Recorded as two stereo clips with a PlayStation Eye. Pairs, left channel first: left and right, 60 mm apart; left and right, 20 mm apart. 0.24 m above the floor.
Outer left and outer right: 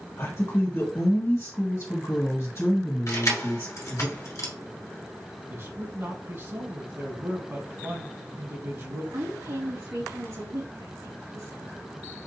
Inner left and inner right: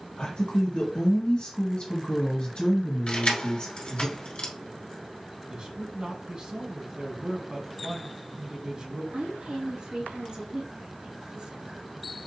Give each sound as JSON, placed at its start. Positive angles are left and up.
{"t": 0.2, "sound": "a woman speaking", "side_deg": 55, "distance_m": 1.9}
{"t": 3.1, "sound": "keys jangling", "side_deg": 60, "distance_m": 2.0}
{"t": 5.5, "sound": "a man speaking", "side_deg": -40, "distance_m": 1.5}
{"t": 9.1, "sound": "a woman speaking", "side_deg": -65, "distance_m": 3.0}